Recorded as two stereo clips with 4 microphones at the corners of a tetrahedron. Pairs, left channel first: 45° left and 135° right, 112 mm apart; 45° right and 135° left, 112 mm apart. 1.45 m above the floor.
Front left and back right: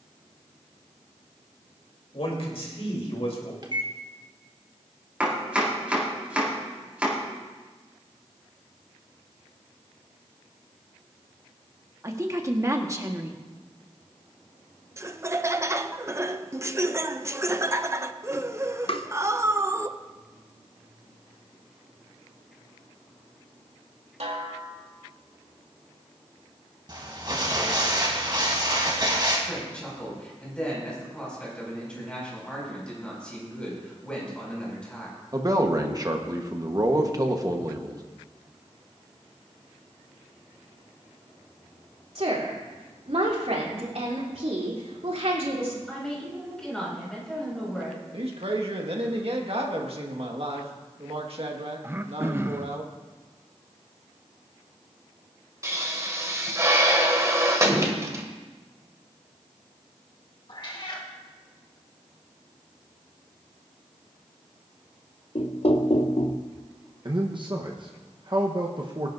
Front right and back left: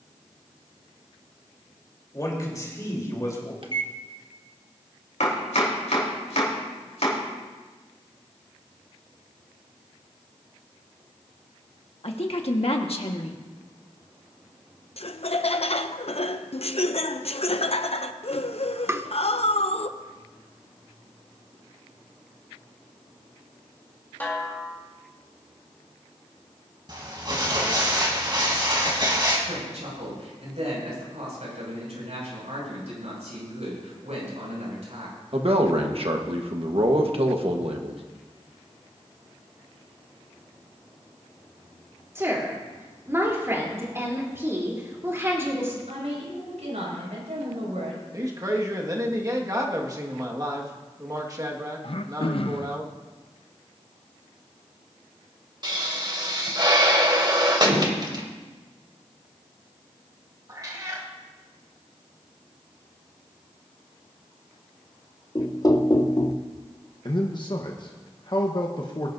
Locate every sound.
2.1 s a man speaking: 15° left, 3.5 m
3.6 s a microwave: 175° left, 1.2 m
5.2 s chopping: 55° right, 4 m
12.0 s a woman speaking: 70° right, 1.5 m
15.0 s laughter: 70° right, 0.6 m
18.9 s tapping: 70° left, 0.6 m
24.2 s a snare drum: 120° right, 2.5 m
26.9 s crumpling: straight behind, 3 m
29.5 s a woman speaking: 125° left, 6 m
35.3 s a man speaking: 170° left, 1.3 m
42.1 s a woman speaking: 160° right, 3.5 m
45.9 s a woman speaking: 130° left, 6 m
48.1 s a man speaking: 165° right, 1.8 m
51.8 s throat clearing: 65° right, 0.6 m
55.6 s a pop: 170° left, 1.7 m
60.5 s a cat meowing: 80° left, 2.0 m
65.3 s knocking: 15° left, 0.8 m
67.0 s a man speaking: 90° right, 1.1 m